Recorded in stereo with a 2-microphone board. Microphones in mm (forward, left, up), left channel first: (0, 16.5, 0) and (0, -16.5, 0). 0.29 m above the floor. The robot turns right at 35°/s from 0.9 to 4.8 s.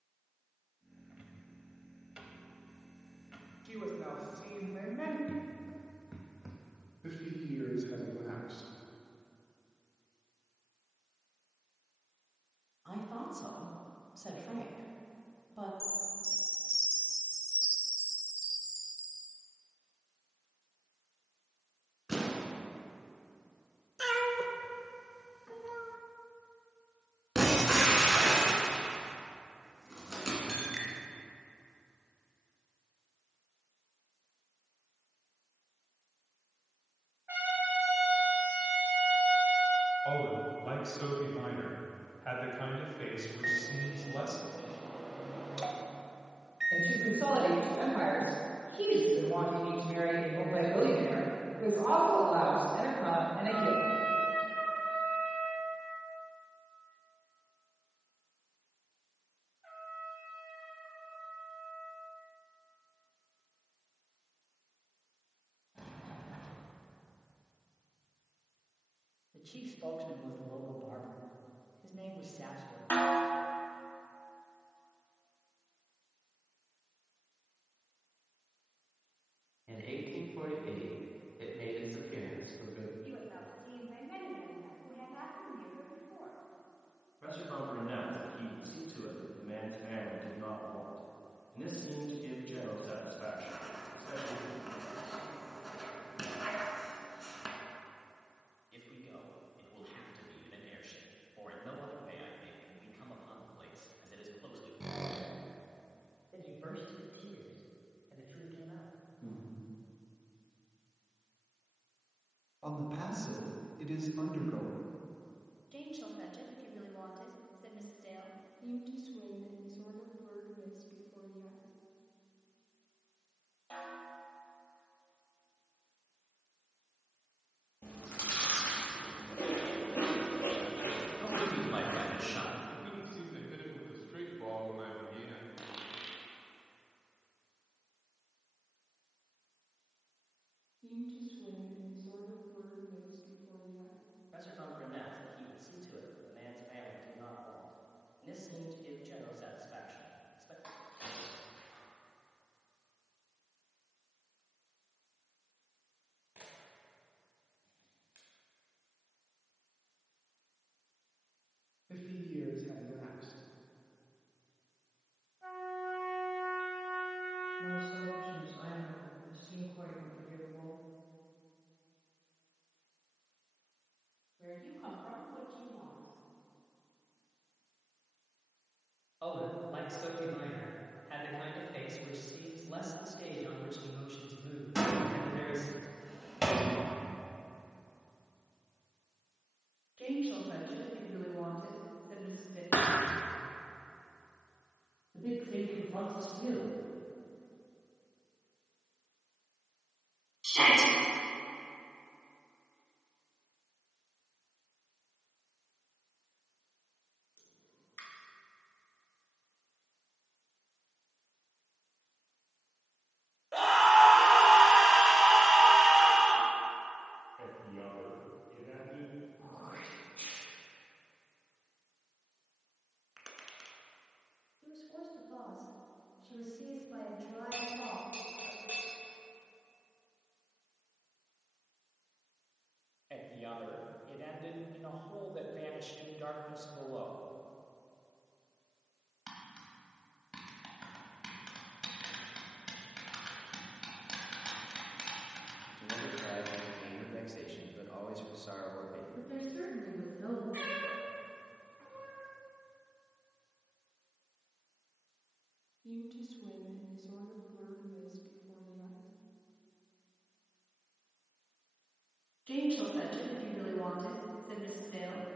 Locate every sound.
1.1 s a cupboard door: 40° right (ahead or behind), 0.7 m; by 3.5 s 10° left (ahead or behind), 0.7 m
3.6 s a woman speaking: 15° left (ahead or behind), 0.9 m; by 5.2 s 20° left (ahead or behind), 0.9 m
5.3 s footsteps: 45° left (ahead or behind), 0.7 m; by 6.6 s 20° right (ahead or behind), 1.1 m
7.0 s a man speaking: 10° left (ahead or behind), 1.3 m
12.8 s a woman speaking: 15° right (ahead or behind), 1.1 m
15.8 s a chime: 25° right (ahead or behind), 1.7 m
22.1 s an explosion: 20° left (ahead or behind), 1.2 m
24.0 s a cat meowing: 10° right (ahead or behind), 0.5 m
27.4 s breaking glass: 5° left (ahead or behind), 1.7 m
30.7 s a finger snap: 15° right (ahead or behind), 1.3 m
37.3 s a trumpet: 60° right (ahead or behind), 1.9 m
40.0 s a man speaking: 25° left (ahead or behind), 1.3 m
43.4 s a microwave: 15° right (ahead or behind), 0.8 m
46.7 s a woman speaking: 35° right (ahead or behind), 1.2 m
53.5 s a trumpet: 85° left, 1.0 m
59.6 s a trumpet: 5° right (ahead or behind), 1.3 m
65.8 s a sliding door: 30° left (ahead or behind), 0.6 m
69.3 s a man speaking: 15° left (ahead or behind), 1.1 m
72.9 s a snare drum: 55° left (ahead or behind), 0.8 m
79.7 s a man speaking: 35° right (ahead or behind), 1.3 m
83.0 s a woman speaking: 50° left (ahead or behind), 1.5 m
87.2 s a man speaking: 45° left (ahead or behind), 1.8 m
93.4 s writing: 15° left (ahead or behind), 0.8 m
98.7 s a man speaking: 25° left (ahead or behind), 1.1 m
104.8 s a squeak: 20° right (ahead or behind), 0.5 m
106.3 s a man speaking: 30° right (ahead or behind), 1.5 m
109.2 s breathing: 30° left (ahead or behind), 2 m
112.6 s a man speaking: 20° left (ahead or behind), 1.1 m
115.7 s a woman speaking: 25° left (ahead or behind), 1.0 m
118.6 s a woman speaking: 25° left (ahead or behind), 1.0 m
123.7 s a snare drum: 55° left (ahead or behind), 2.5 m
127.8 s chewing: 85° left, 1.3 m
131.2 s a man speaking: centre (ahead or behind), 1.1 m
132.7 s a man speaking: 35° right (ahead or behind), 1.6 m
135.6 s a dropped coin: centre (ahead or behind), 0.8 m
140.8 s a woman speaking: 35° left (ahead or behind), 1.1 m
144.3 s a man speaking: 10° right (ahead or behind), 1.5 m
150.6 s a crack: 50° left (ahead or behind), 2 m
156.3 s a camera shutter: 40° right (ahead or behind), 1.3 m
161.9 s a man speaking: 35° left (ahead or behind), 1.2 m
165.4 s a trumpet: 5° right (ahead or behind), 0.9 m
167.6 s a woman speaking: 30° right (ahead or behind), 1.6 m
174.4 s a woman speaking: 35° left (ahead or behind), 1.8 m
179.2 s a man speaking: 20° left (ahead or behind), 1.2 m
184.8 s a door slam: centre (ahead or behind), 1.0 m
190.0 s a woman speaking: 25° right (ahead or behind), 1.6 m
192.7 s a thud: 55° left (ahead or behind), 0.6 m
195.1 s a man speaking: 30° left (ahead or behind), 1.6 m
200.4 s a shout: 20° left (ahead or behind), 1.9 m
207.4 s a pop: 85° left, 1.0 m
213.5 s a scream: 10° right (ahead or behind), 0.9 m
217.4 s a man speaking: 30° right (ahead or behind), 1.2 m
219.4 s throat clearing: 50° left (ahead or behind), 2 m
223.2 s tapping: 5° right (ahead or behind), 0.9 m
224.6 s a woman speaking: 15° left (ahead or behind), 1.8 m
227.5 s a bell: 40° right (ahead or behind), 1.7 m
233.1 s a man speaking: 10° right (ahead or behind), 0.9 m
239.3 s tapping: 25° left (ahead or behind), 1.0 m
245.8 s a man speaking: 15° left (ahead or behind), 0.9 m
249.2 s a woman speaking: 35° left (ahead or behind), 2.5 m
250.5 s a cat meowing: 45° right (ahead or behind), 1.3 m
255.8 s a woman speaking: 20° left (ahead or behind), 1.1 m
262.5 s a woman speaking: 55° left (ahead or behind), 2 m